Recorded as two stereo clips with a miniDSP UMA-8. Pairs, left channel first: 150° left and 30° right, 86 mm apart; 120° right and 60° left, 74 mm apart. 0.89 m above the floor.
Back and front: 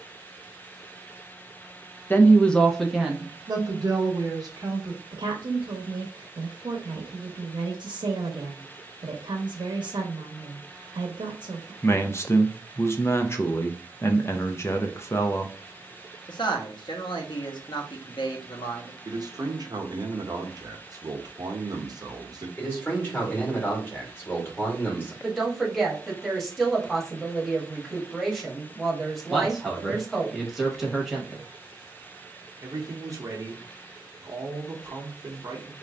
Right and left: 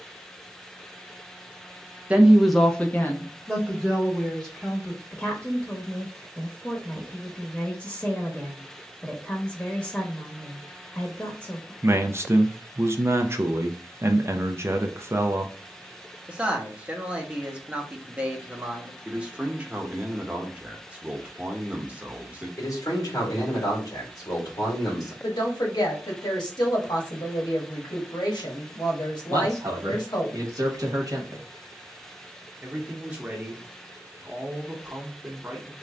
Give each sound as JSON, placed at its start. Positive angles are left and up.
{"t": 2.1, "sound": "a woman speaking", "azimuth_deg": 115, "distance_m": 0.6}
{"t": 3.5, "sound": "a woman speaking", "azimuth_deg": -40, "distance_m": 0.9}
{"t": 5.1, "sound": "a woman speaking", "azimuth_deg": -40, "distance_m": 0.9}
{"t": 11.8, "sound": "a man speaking", "azimuth_deg": 105, "distance_m": 0.5}
{"t": 16.3, "sound": "a man speaking", "azimuth_deg": 135, "distance_m": 1.0}
{"t": 19.1, "sound": "a man speaking", "azimuth_deg": -10, "distance_m": 0.9}
{"t": 22.6, "sound": "a man speaking", "azimuth_deg": -150, "distance_m": 1.9}
{"t": 25.2, "sound": "a woman speaking", "azimuth_deg": -120, "distance_m": 1.3}
{"t": 29.3, "sound": "a man speaking", "azimuth_deg": 55, "distance_m": 1.3}
{"t": 32.6, "sound": "a man speaking", "azimuth_deg": -5, "distance_m": 1.0}